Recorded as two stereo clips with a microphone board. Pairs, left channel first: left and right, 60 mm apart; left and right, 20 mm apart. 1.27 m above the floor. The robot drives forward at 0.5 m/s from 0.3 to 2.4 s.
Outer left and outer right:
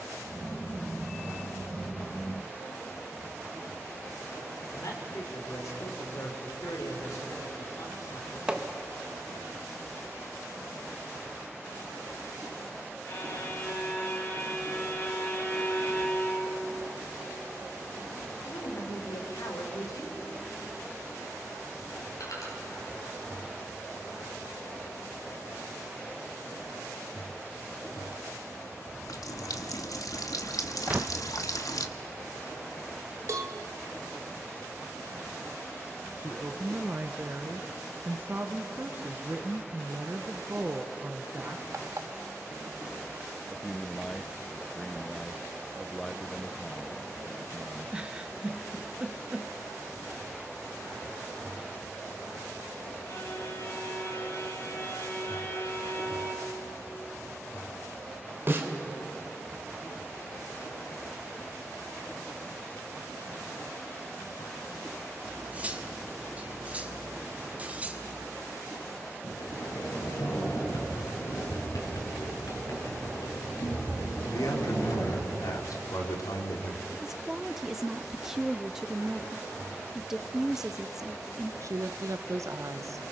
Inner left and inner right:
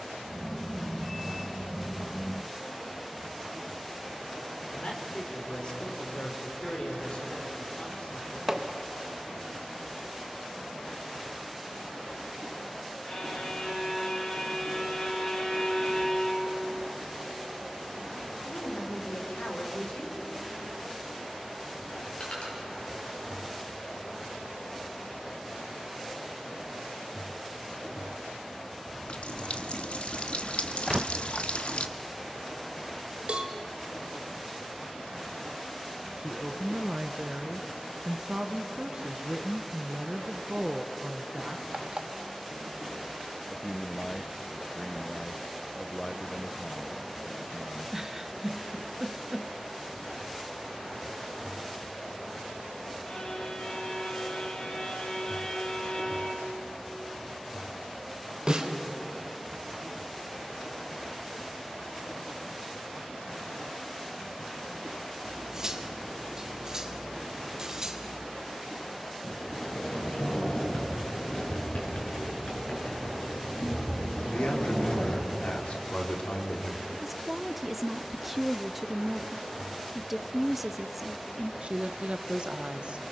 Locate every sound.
4.7 s a man speaking: 65° left (ahead or behind), 4.5 m
8.5 s hammering: 15° right (ahead or behind), 1.3 m
13.1 s a violin: 35° left (ahead or behind), 3.5 m
18.4 s a woman speaking: 80° left, 4 m
22.2 s crushing: 75° left (ahead or behind), 8.5 m
28.9 s a running tap: 75° left (ahead or behind), 1.3 m
30.9 s a gunshot: 30° right (ahead or behind), 0.8 m
33.3 s a cowbell: 60° right (ahead or behind), 1.7 m
36.2 s a woman speaking: 30° right (ahead or behind), 1.0 m
41.7 s an alarm clock: 60° right (ahead or behind), 1.2 m
43.5 s a man speaking: 5° left (ahead or behind), 0.8 m
47.9 s a giggle: 15° right (ahead or behind), 1.2 m
53.0 s a violin: 55° left (ahead or behind), 3.5 m
58.5 s a snare drum: 35° right (ahead or behind), 2.5 m
65.2 s cutlery clinking: 25° right (ahead or behind), 1.5 m
69.2 s a sliding door: 80° left, 6 m
74.3 s a man speaking: 75° left (ahead or behind), 3 m
76.9 s a woman speaking: 5° right (ahead or behind), 0.7 m
81.6 s a woman speaking: 60° right (ahead or behind), 1.1 m